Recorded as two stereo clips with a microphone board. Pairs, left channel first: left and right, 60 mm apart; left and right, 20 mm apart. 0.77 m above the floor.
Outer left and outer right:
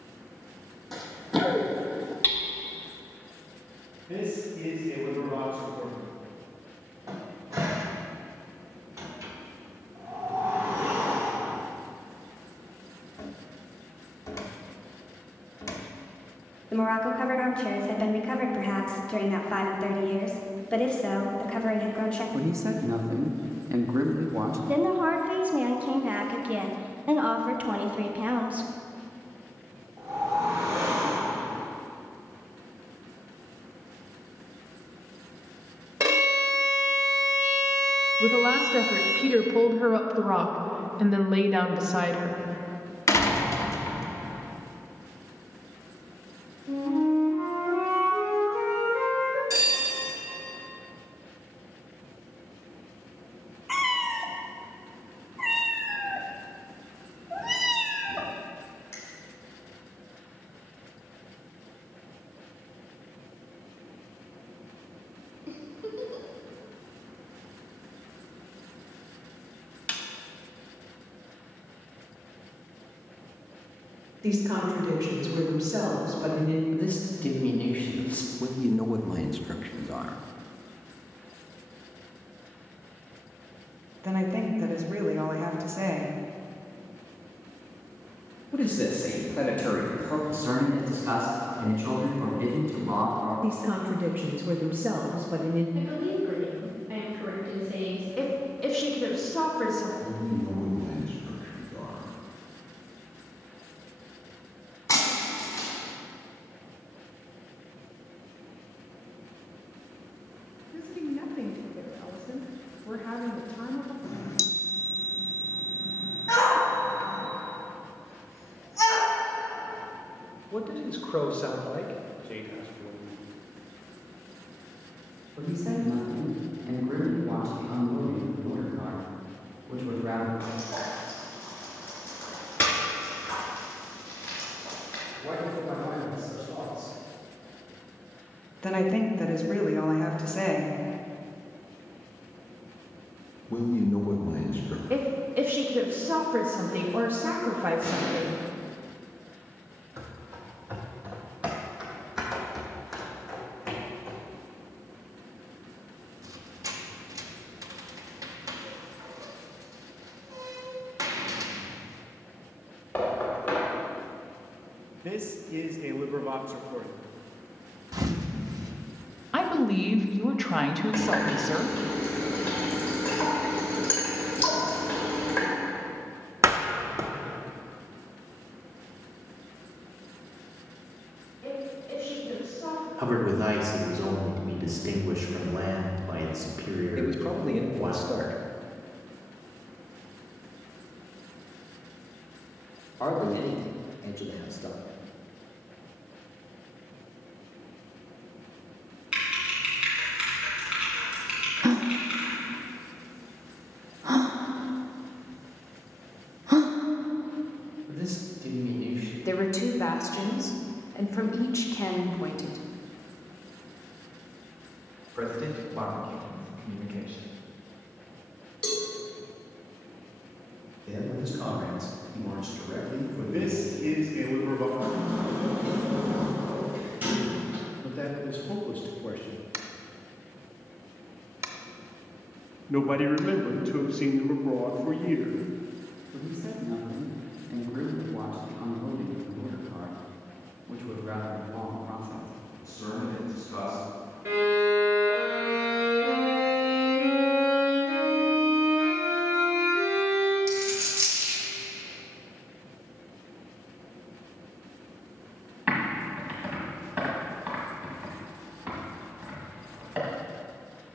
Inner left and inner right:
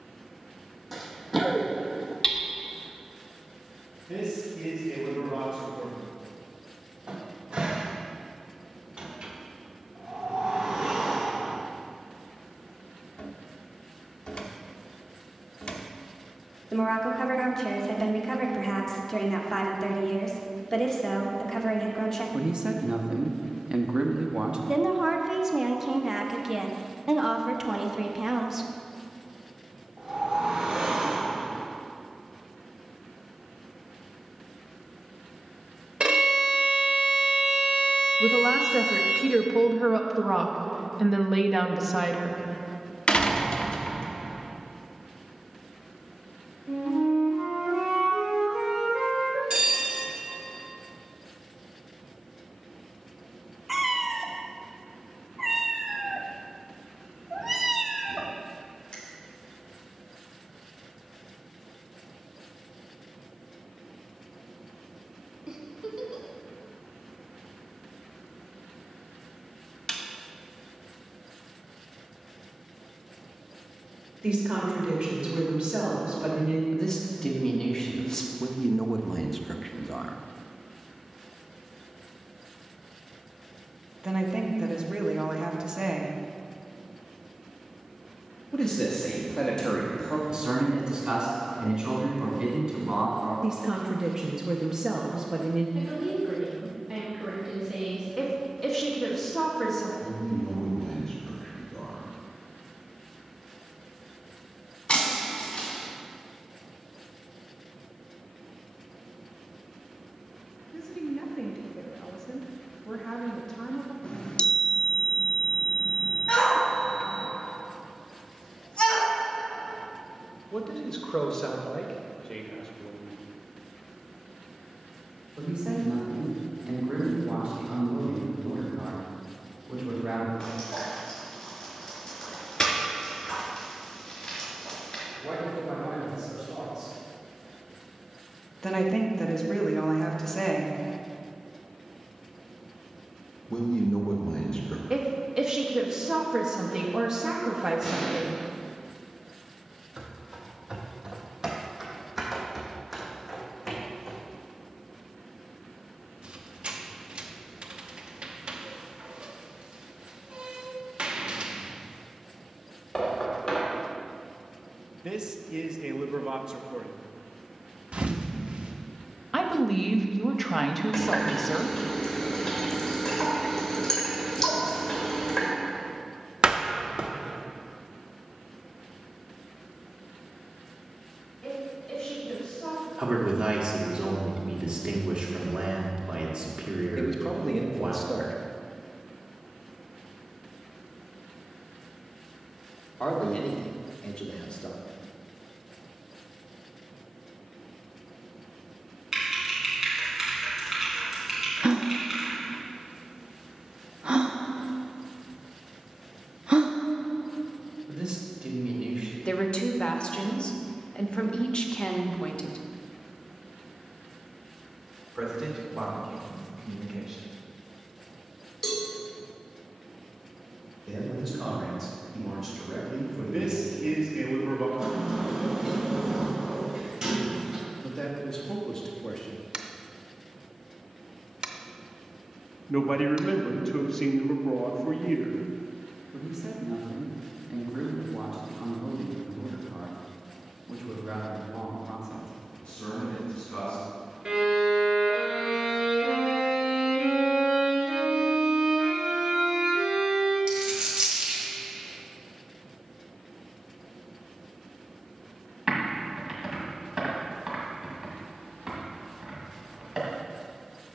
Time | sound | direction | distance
0.9 | running footsteps | 5° left (ahead or behind) | 1.7 m
2.2 | hammering | 35° left (ahead or behind) | 0.9 m
4.1 | a man speaking | 30° right (ahead or behind) | 3 m
7.1 | a cupboard door | 60° right (ahead or behind) | 1.1 m
9.9 | a whoosh | 40° right (ahead or behind) | 1.8 m
13.2 | a cupboard door | 65° left (ahead or behind) | 0.8 m
16.7 | a woman speaking | 15° left (ahead or behind) | 0.8 m
22.3 | a man speaking | 50° right (ahead or behind) | 0.8 m
24.7 | a woman speaking | 20° right (ahead or behind) | 0.6 m
30.0 | a whoosh | 65° right (ahead or behind) | 1.8 m
36.0 | a violin | 65° right (ahead or behind) | 1.1 m
38.2 | a woman speaking | 10° right (ahead or behind) | 0.6 m
43.1 | a door slam | 60° left (ahead or behind) | 0.8 m
46.7 | a flute | 45° right (ahead or behind) | 2.5 m
49.5 | a bell | 60° right (ahead or behind) | 1.3 m
53.7 | a cat meowing | 5° right (ahead or behind) | 0.7 m
58.9 | a finger snap | 50° left (ahead or behind) | 1.4 m
65.5 | a giggle | 40° right (ahead or behind) | 1.1 m
69.9 | a snare drum | 25° left (ahead or behind) | 0.7 m
74.2 | a woman speaking | 75° right (ahead or behind) | 2 m
76.7 | a man speaking | 25° left (ahead or behind) | 0.9 m
78.4 | a man speaking | 5° left (ahead or behind) | 0.5 m
84.0 | a woman speaking | 45° right (ahead or behind) | 0.9 m
88.5 | a man speaking | 30° left (ahead or behind) | 0.9 m
90.3 | a man speaking | 50° right (ahead or behind) | 2.5 m
93.4 | a woman speaking | 30° right (ahead or behind) | 0.6 m
95.8 | a woman speaking | 35° right (ahead or behind) | 1.4 m
98.2 | a woman speaking | 5° left (ahead or behind) | 1.5 m
100.0 | a man speaking | 15° left (ahead or behind) | 3 m
104.9 | breaking glass | 55° left (ahead or behind) | 2.5 m
110.7 | a woman speaking | 20° left (ahead or behind) | 0.8 m
114.0 | a chime | 55° left (ahead or behind) | 0.5 m
116.3 | a shout | 55° left (ahead or behind) | 3 m
120.5 | a man speaking | 25° left (ahead or behind) | 0.9 m
125.4 | a man speaking | 75° right (ahead or behind) | 2.5 m
130.4 | frying | 35° left (ahead or behind) | 3 m
135.1 | a man speaking | 15° right (ahead or behind) | 2.5 m
138.6 | a woman speaking | 15° left (ahead or behind) | 1.0 m
143.5 | a man speaking | 35° left (ahead or behind) | 0.8 m
144.9 | a woman speaking | 35° right (ahead or behind) | 1.0 m
147.8 | an explosion | 20° left (ahead or behind) | 2.5 m
150.0 | running footsteps | 55° right (ahead or behind) | 1.4 m
156.2 | a squeak | 65° right (ahead or behind) | 0.6 m
162.9 | knocking | 25° left (ahead or behind) | 1.9 m
165.0 | a man speaking | 35° right (ahead or behind) | 0.6 m
167.9 | a thud | 85° right | 0.6 m
169.3 | a woman speaking | 5° left (ahead or behind) | 0.6 m
170.9 | a running tap | 25° left (ahead or behind) | 1.7 m
176.4 | a door slam | 50° right (ahead or behind) | 0.5 m
181.4 | a woman speaking | 30° left (ahead or behind) | 3 m
183.0 | a man speaking | 60° right (ahead or behind) | 1.5 m
186.9 | a man speaking | 5° right (ahead or behind) | 0.8 m
193.0 | a man speaking | 55° left (ahead or behind) | 1.2 m
199.1 | typing on a keyboard | 15° right (ahead or behind) | 3 m
201.6 | a gasp | 60° right (ahead or behind) | 0.6 m
207.9 | a man speaking | 55° right (ahead or behind) | 1.4 m
209.2 | a woman speaking | 55° left (ahead or behind) | 0.8 m
215.2 | a man speaking | 25° right (ahead or behind) | 1.8 m
218.6 | a cowbell | 10° left (ahead or behind) | 1.8 m
220.9 | a man speaking | 5° right (ahead or behind) | 3 m
223.3 | a man speaking | 40° right (ahead or behind) | 1.5 m
224.8 | a sliding door | 30° right (ahead or behind) | 2 m
227.8 | a man speaking | 25° left (ahead or behind) | 1.0 m
229.5 | tapping | 50° right (ahead or behind) | 0.5 m
232.7 | a man speaking | 15° left (ahead or behind) | 0.7 m
236.1 | a man speaking | 25° right (ahead or behind) | 1.2 m
242.6 | a man speaking | 65° left (ahead or behind) | 3 m
244.2 | a violin | 50° right (ahead or behind) | 2.5 m
250.5 | a dropped coin | 50° right (ahead or behind) | 1.5 m
255.7 | typing on a keyboard | 30° right (ahead or behind) | 1.7 m